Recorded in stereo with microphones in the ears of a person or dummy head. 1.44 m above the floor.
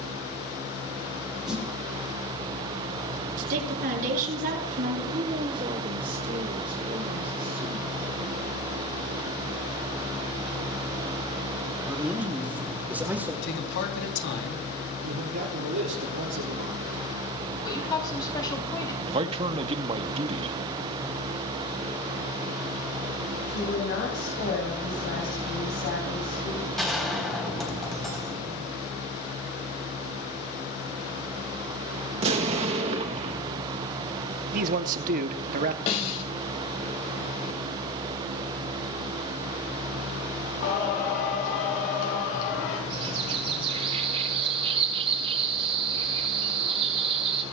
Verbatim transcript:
Stick the foundations out front. Who knows all these stairs? Because I thought take a part at a time. You have got the list of ones that are. Well, you have some special pointing. My turn, I did my duty. You will not spoil these last few sounds. These ones subdued. They're rapid.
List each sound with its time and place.
1.5 s a snare drum: centre (ahead or behind), 3 m
3.4 s a woman speaking: 50° right (ahead or behind), 7.5 m
5.1 s a woman speaking: 35° right (ahead or behind), 1.1 m
11.8 s a man speaking: 10° right (ahead or behind), 1.3 m
13.4 s a man speaking: 75° left (ahead or behind), 3.5 m
15.0 s a man speaking: 65° right (ahead or behind), 5 m
17.6 s a woman speaking: 25° left (ahead or behind), 4 m
19.1 s a man speaking: 30° right (ahead or behind), 0.8 m
23.5 s a woman speaking: 60° left (ahead or behind), 4 m
26.8 s a gunshot: 5° left (ahead or behind), 4 m
32.1 s an explosion: 25° right (ahead or behind), 0.9 m
34.5 s a man speaking: 45° right (ahead or behind), 0.9 m
35.9 s a snare drum: 40° left (ahead or behind), 4.5 m
40.6 s singing: 70° left (ahead or behind), 8.5 m
42.9 s a bird: 35° right (ahead or behind), 9.5 m